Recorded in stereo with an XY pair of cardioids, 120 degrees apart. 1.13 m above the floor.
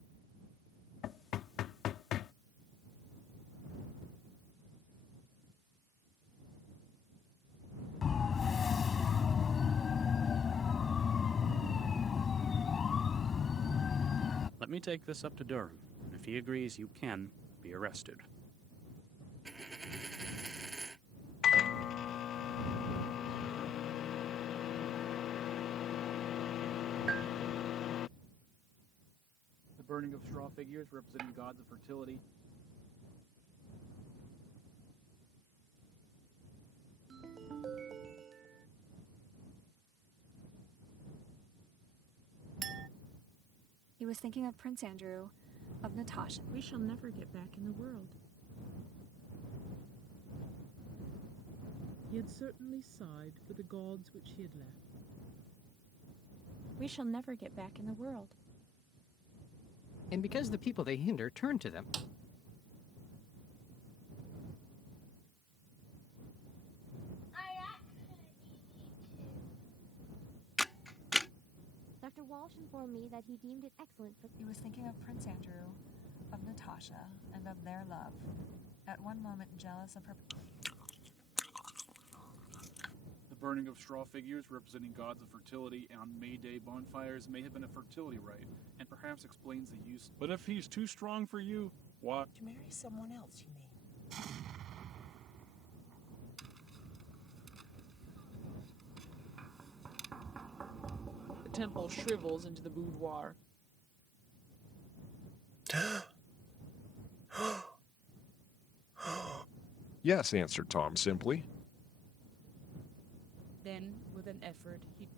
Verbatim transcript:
Let me take this up to Durham. If he agrees, you can be arrested. The burning of straw figures representing gods of fertility. He was thinking of Prince Andrew, of Natasha. We shall never get back in the world. He had certainly sighed for the gods which he had left. We shall never get back in the world. And because the people they hinder turn to them. Doctor Walsh informed me that he deemed it excellent for... He was thinking of Prince Andrew, of Natasha, and of their love. At one moment jealous of her... The burning of straw figures representing gods of fertility on May Day bonfires may have been a fertility rite, and perhaps explains the use... But if he's too strong for you, what? To marry someone else, you mean? The temple shrivels into the boudoir. Yes, answered Tom simply. Then, with an effort, he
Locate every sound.
1.0 s knocking: 65° left
8.0 s a siren: 40° left
14.6 s a man speaking: 35° right
19.4 s a dropped coin: 10° right
21.4 s a microwave: 60° left
27.1 s a bell: 25° right
29.8 s a man speaking: 65° right
31.2 s a gunshot: 55° right
37.1 s a ringtone: 35° right
42.6 s a clink: 45° right
44.0 s a woman speaking: 60° right
46.5 s a woman speaking: 55° right
52.1 s a woman speaking: 60° right
56.8 s a woman speaking: 15° right
60.1 s a man speaking: 55° left
61.9 s a snare drum: 35° right
67.3 s a child speaking: 25° left
70.6 s a camera shutter: 15° left
72.0 s a woman speaking: 60° right
74.4 s a woman speaking: 65° left
80.3 s chewing: 15° left
83.3 s a man speaking: 60° right
90.2 s a man speaking: 70° right
92.3 s a woman speaking: 30° left
94.1 s an explosion: 55° right
96.4 s tapping: 25° right
101.5 s a woman speaking: 30° right
105.7 s a gasp: 10° right
110.0 s a man speaking: 50° left
113.6 s a woman speaking: 60° right